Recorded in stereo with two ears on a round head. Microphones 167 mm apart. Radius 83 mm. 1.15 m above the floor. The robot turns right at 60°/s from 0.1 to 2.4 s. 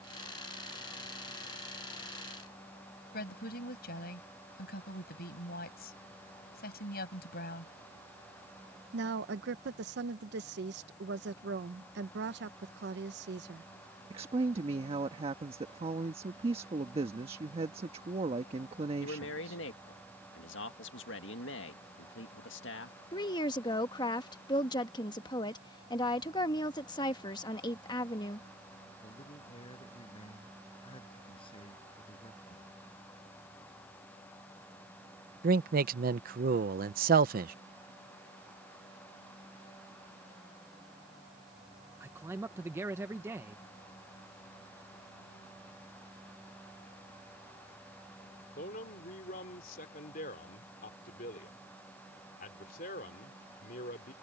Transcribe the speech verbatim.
Spread the pudding with jelly and cover with the beaten whites. Set in the oven to brown. Now Agrippa, the son of the deceased, was at Rome, and brought up with Claudius Caesar. Explain to me how it happens that following so peaceful a business you had such warlike inclinations. We were married in April, and his office was ready in May, complete with a staff. Three years ago, Kraft, Bill Judkins, a poet, and I took our meals at Cypher's on eighth Avenue. The little air that remained had to be saved for the workmen. Drink makes men cruel and selfish. I climb up to the garret every day. Colum rerum secundarum optabilium, adversarum mirabilim.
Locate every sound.
3.1 s a woman speaking: 55° left (ahead or behind)
8.9 s a woman speaking: 60° right (ahead or behind)
14.1 s a woman speaking: 30° right (ahead or behind)
19.0 s a man speaking: 70° left (ahead or behind)
23.1 s a woman speaking: 20° left (ahead or behind)
29.0 s a man speaking: 30° left (ahead or behind)
35.4 s a man speaking: 50° right (ahead or behind)
42.0 s a man speaking: 15° right (ahead or behind)
48.5 s a man speaking: 50° left (ahead or behind)